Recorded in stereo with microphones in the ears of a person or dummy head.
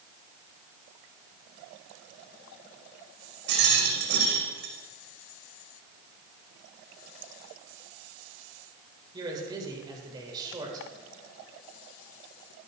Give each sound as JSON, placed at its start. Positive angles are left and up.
{"t": 3.5, "sound": "a rattle", "side_deg": -60, "distance_m": 5.5}
{"t": 9.1, "sound": "a man speaking", "side_deg": -25, "distance_m": 7.5}